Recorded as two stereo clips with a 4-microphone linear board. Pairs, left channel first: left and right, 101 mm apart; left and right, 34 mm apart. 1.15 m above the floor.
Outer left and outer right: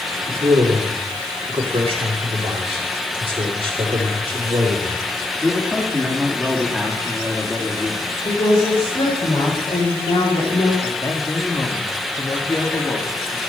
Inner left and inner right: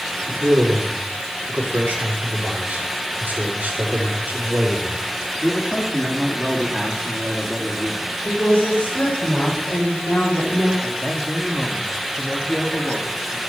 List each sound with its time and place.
0.3 s a man speaking: 70° right (ahead or behind), 3.5 m
5.4 s a man speaking: centre (ahead or behind), 2.5 m
8.2 s a woman speaking: 85° left, 3.5 m
10.8 s a man speaking: 35° left (ahead or behind), 2.5 m